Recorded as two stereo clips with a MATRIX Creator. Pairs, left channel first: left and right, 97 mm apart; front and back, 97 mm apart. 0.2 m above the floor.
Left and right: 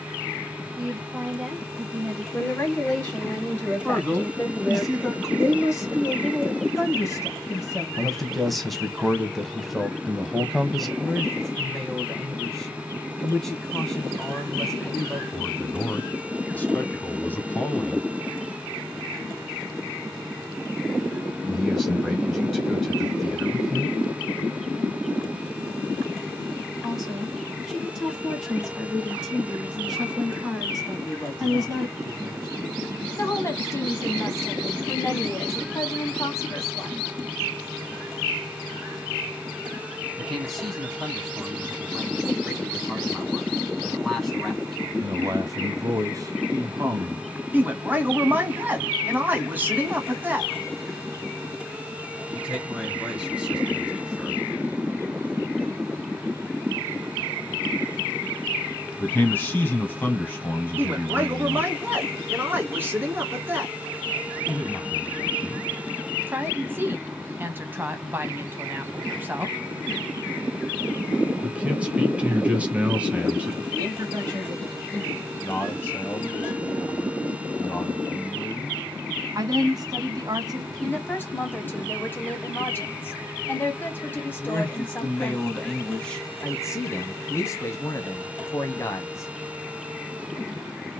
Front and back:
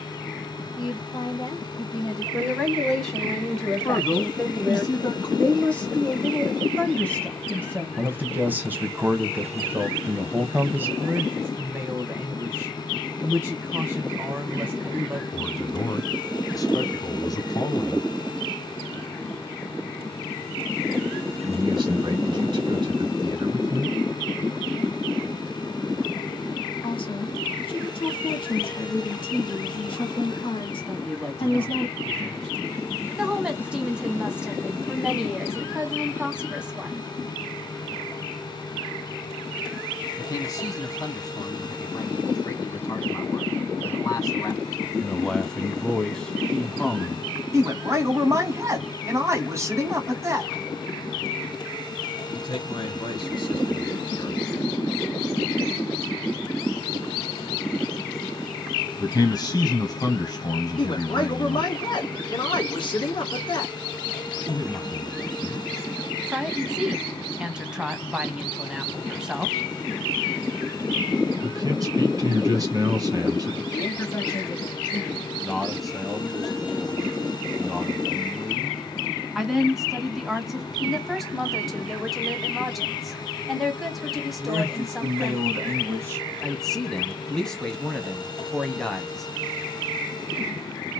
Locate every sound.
0.8 s a woman speaking: 20° right, 1.9 m
2.3 s a woman speaking: 75° left, 1.5 m
3.8 s a man speaking: straight ahead, 2 m
5.4 s a woman speaking: 65° left, 1.8 m
8.0 s a man speaking: 175° left, 1.0 m
11.0 s a man speaking: 165° left, 1.1 m
15.3 s a man speaking: 25° left, 1.3 m
21.4 s a man speaking: straight behind, 2 m
26.8 s a woman speaking: 5° right, 2 m
30.9 s a man speaking: 100° left, 1.7 m
33.2 s a woman speaking: 110° left, 1.6 m
40.2 s a man speaking: 5° left, 2 m
45.0 s a man speaking: 75° right, 1.2 m
47.5 s a man speaking: 150° right, 1.4 m
52.3 s a man speaking: 15° right, 2.5 m
59.0 s a man speaking: 30° left, 1.7 m
60.8 s a man speaking: 25° right, 2 m
64.5 s a man speaking: 25° left, 1.9 m
66.3 s a woman speaking: 115° right, 1.0 m
71.4 s a man speaking: 160° right, 1.7 m
73.7 s a man speaking: 50° right, 2.5 m
75.4 s a man speaking: 90° left, 1.0 m
79.3 s a woman speaking: 95° right, 1.3 m
80.8 s a woman speaking: 90° left, 1.3 m
84.4 s a man speaking: 155° left, 1.7 m
86.4 s a man speaking: 80° left, 1.1 m